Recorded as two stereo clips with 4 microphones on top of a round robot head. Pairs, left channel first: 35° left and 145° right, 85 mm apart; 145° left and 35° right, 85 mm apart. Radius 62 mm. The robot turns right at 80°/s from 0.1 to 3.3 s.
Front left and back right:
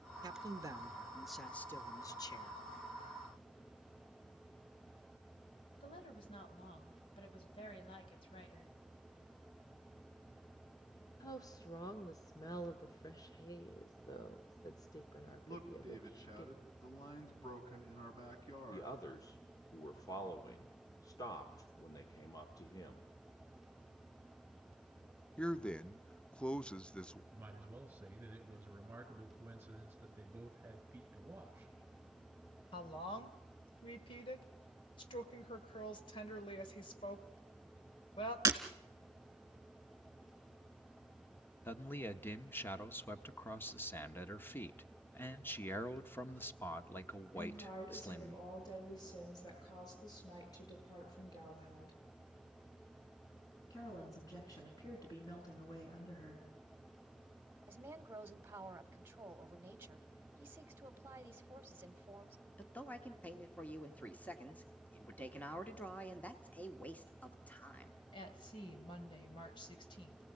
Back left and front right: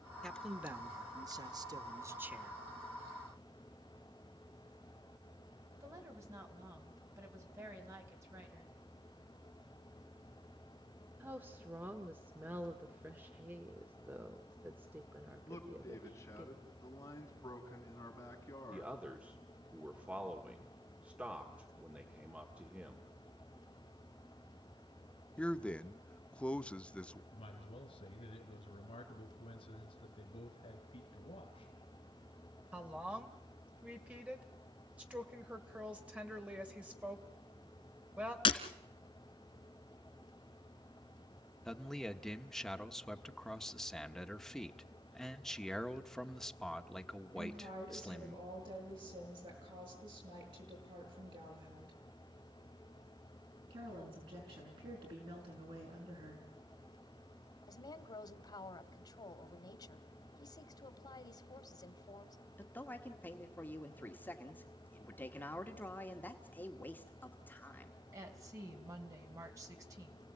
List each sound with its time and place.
0.2 s a man speaking: 140° right, 1.1 m; by 2.6 s 50° left, 1.1 m
5.8 s a woman speaking: 20° left, 3.5 m
11.2 s a woman speaking: 20° left, 1.5 m
15.5 s a man speaking: 85° left, 4 m
18.7 s a man speaking: 30° left, 1.6 m
25.4 s a man speaking: 95° left, 0.7 m
27.3 s a man speaking: 150° left, 2.5 m
32.7 s a woman speaking: 35° left, 2.5 m
38.5 s breaking glass: 160° left, 1.7 m
41.6 s a man speaking: 60° left, 1.1 m
47.4 s a woman speaking: 5° right, 8.5 m
53.7 s a woman speaking: 10° right, 6.5 m
57.7 s a woman speaking: 160° left, 1.5 m
62.6 s a man speaking: 95° left, 1.5 m
68.1 s a woman speaking: 15° left, 3 m